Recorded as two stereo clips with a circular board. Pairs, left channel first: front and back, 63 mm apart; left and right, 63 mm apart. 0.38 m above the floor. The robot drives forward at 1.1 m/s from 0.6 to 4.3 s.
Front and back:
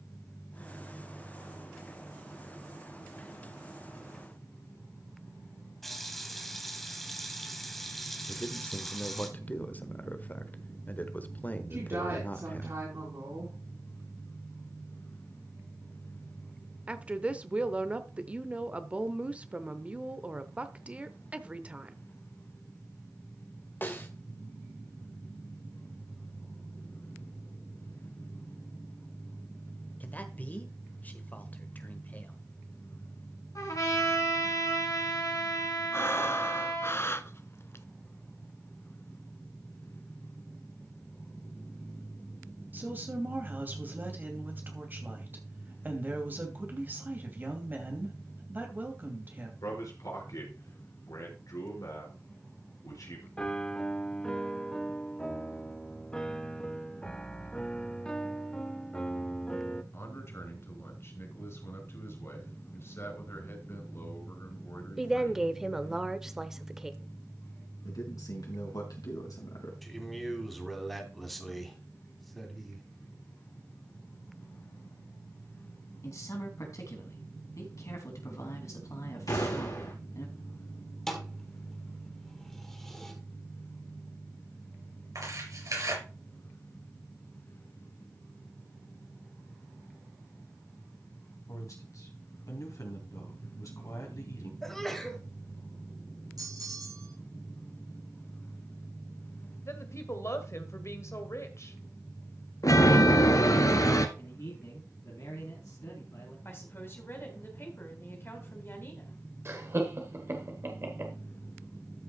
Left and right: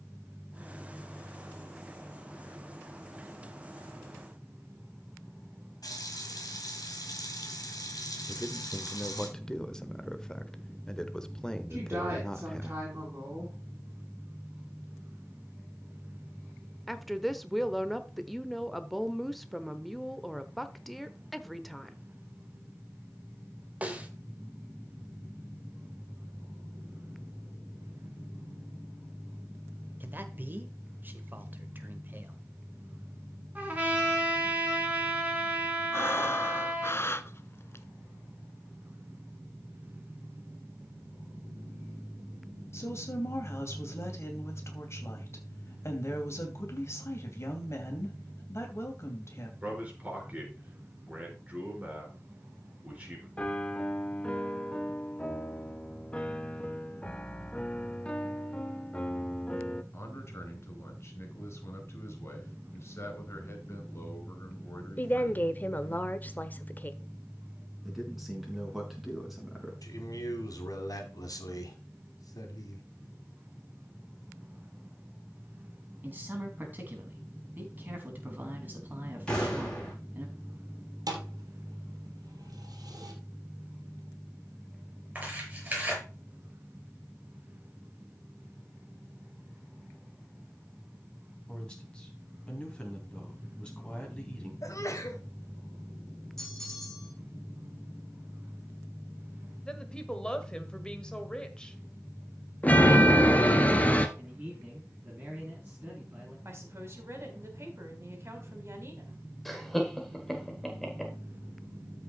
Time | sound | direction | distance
5.8 | a running tap | 85° left | 2.5 m
8.3 | a man speaking | 20° left | 0.9 m
11.7 | a woman speaking | 145° right | 4 m
16.9 | a woman speaking | 175° left | 0.8 m
23.8 | a snare drum | 35° right | 1.3 m
30.0 | a man speaking | 50° right | 1.3 m
33.5 | a trumpet | 25° right | 2.5 m
35.9 | breathing | 45° left | 0.6 m
42.7 | a woman speaking | 125° left | 2.5 m
49.6 | a man speaking | 20° right | 4.5 m
53.4 | a piano | 55° left | 0.6 m
59.9 | a man speaking | 45° left | 4 m
65.0 | a woman speaking | 105° left | 1.0 m
67.8 | a man speaking | straight ahead | 4.5 m
69.8 | a man speaking | 90° left | 2.5 m
76.0 | a man speaking | 30° right | 3 m
79.3 | an explosion | 15° left | 4.5 m
81.1 | a thud | 85° right | 2 m
85.2 | tearing paper | 155° right | 5.5 m
91.5 | a man speaking | 20° left | 3.5 m
94.6 | a sneeze | 85° left | 1.8 m
96.4 | a bell | 175° left | 4 m
99.7 | a woman speaking | 20° left | 1.4 m
102.6 | a chime | 25° left | 1.2 m
104.2 | a man speaking | 30° right | 3.5 m
106.5 | a woman speaking | 45° right | 3 m
109.5 | laughter | 175° left | 1.3 m